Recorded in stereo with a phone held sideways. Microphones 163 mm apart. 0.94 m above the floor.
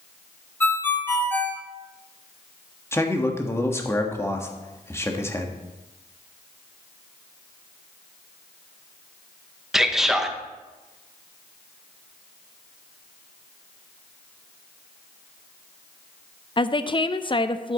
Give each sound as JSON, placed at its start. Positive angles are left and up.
{"t": 0.6, "sound": "a ringtone", "side_deg": 15, "distance_m": 1.2}
{"t": 2.9, "sound": "a man speaking", "side_deg": 15, "distance_m": 1.2}
{"t": 9.7, "sound": "a man speaking", "side_deg": 0, "distance_m": 0.8}
{"t": 16.6, "sound": "a woman speaking", "side_deg": 30, "distance_m": 0.5}